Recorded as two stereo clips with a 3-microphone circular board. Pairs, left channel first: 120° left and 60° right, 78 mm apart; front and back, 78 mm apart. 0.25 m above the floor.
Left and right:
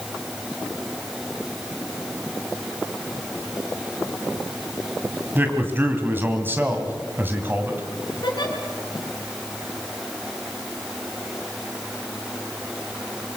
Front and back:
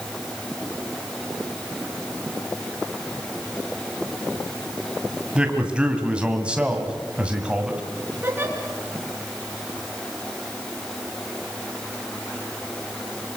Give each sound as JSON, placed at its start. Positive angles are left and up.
{"t": 5.3, "sound": "a man speaking", "azimuth_deg": -110, "distance_m": 2.0}
{"t": 8.2, "sound": "a giggle", "azimuth_deg": 120, "distance_m": 4.0}